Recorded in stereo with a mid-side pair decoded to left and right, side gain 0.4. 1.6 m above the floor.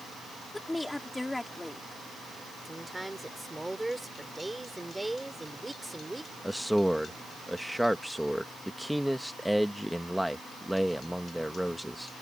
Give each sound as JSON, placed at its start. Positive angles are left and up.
{"t": 0.5, "sound": "a woman speaking", "azimuth_deg": 15}
{"t": 2.6, "sound": "a woman speaking", "azimuth_deg": -15}
{"t": 6.4, "sound": "a man speaking", "azimuth_deg": 0}